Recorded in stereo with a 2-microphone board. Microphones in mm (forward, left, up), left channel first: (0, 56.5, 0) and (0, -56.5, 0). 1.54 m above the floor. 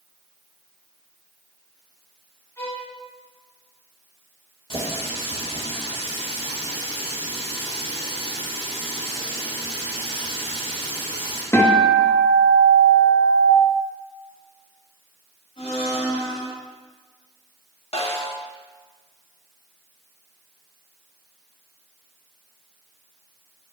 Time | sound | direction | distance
2.6 | a violin | 20° left (ahead or behind) | 5 m
4.7 | a running tap | 55° left (ahead or behind) | 3.5 m
11.5 | a guitar | 25° left (ahead or behind) | 2.5 m
15.6 | a blender | 65° left (ahead or behind) | 3.5 m
17.9 | a snare drum | 60° left (ahead or behind) | 2 m